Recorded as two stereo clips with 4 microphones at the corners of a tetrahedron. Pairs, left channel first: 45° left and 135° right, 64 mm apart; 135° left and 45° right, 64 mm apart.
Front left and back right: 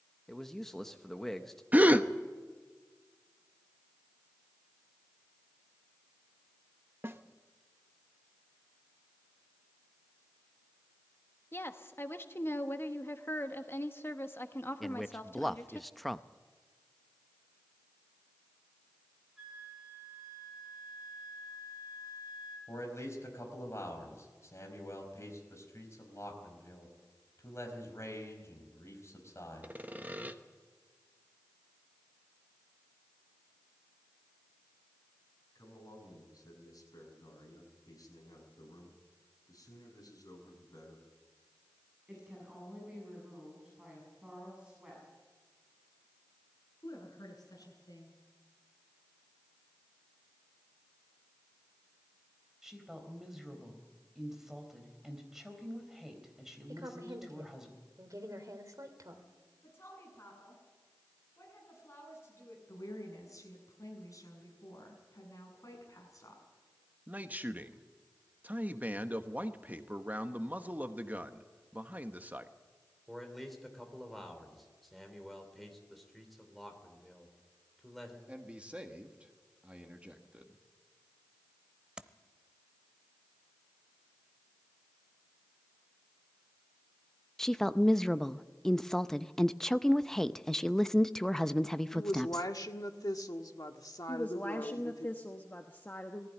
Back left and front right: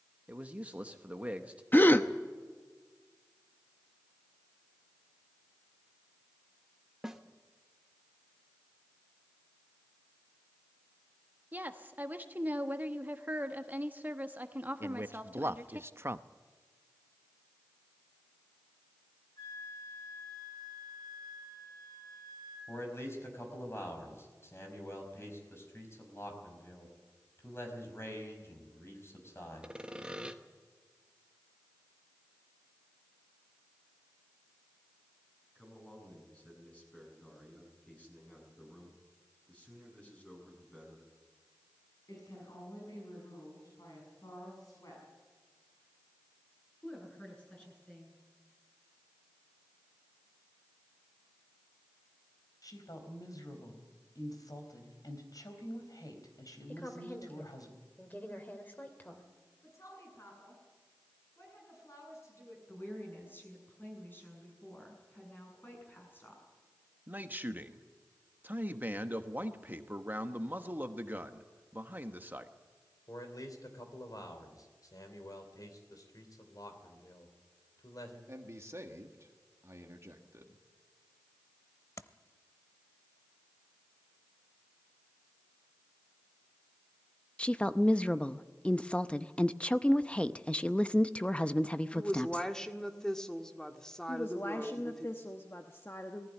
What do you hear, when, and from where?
0.3 s a man speaking: 30° right, 1.0 m
1.7 s a gasp: 170° left, 0.8 m
7.0 s a snare drum: 120° right, 0.9 m
11.5 s a woman speaking: 5° left, 1.2 m
14.8 s a man speaking: 45° right, 0.5 m
19.4 s a flute: 140° left, 8.5 m
22.7 s a man speaking: 90° left, 5 m
29.6 s sawing: 105° right, 1.1 m
35.5 s a man speaking: 65° left, 6.5 m
42.1 s a woman speaking: 150° left, 7 m
46.8 s a woman speaking: 70° left, 8 m
52.6 s a woman speaking: 140° left, 3.5 m
56.7 s a woman speaking: 165° right, 3 m
59.6 s a woman speaking: 95° left, 9 m
62.7 s a woman speaking: 80° left, 6.5 m
67.1 s a man speaking: 85° right, 1.1 m
73.1 s a man speaking: 135° left, 3.5 m
78.3 s a man speaking: 70° right, 1.7 m
82.0 s tapping: 150° left, 0.7 m
87.4 s a woman speaking: 115° left, 0.5 m
91.9 s a woman speaking: 55° left, 1.5 m
94.1 s a woman speaking: 100° left, 1.0 m